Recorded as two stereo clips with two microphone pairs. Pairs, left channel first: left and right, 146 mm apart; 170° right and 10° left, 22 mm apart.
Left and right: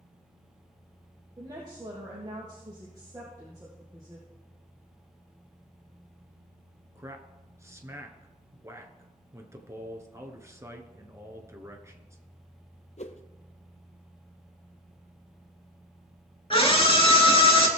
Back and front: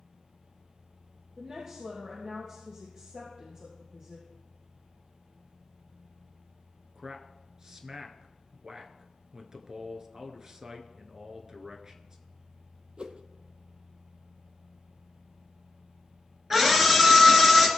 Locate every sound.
1.4 s a woman speaking: 30° right, 2.5 m
7.0 s a man speaking: 35° right, 1.4 m
13.0 s a whoosh: 55° left, 0.8 m
16.5 s a scream: 85° left, 2 m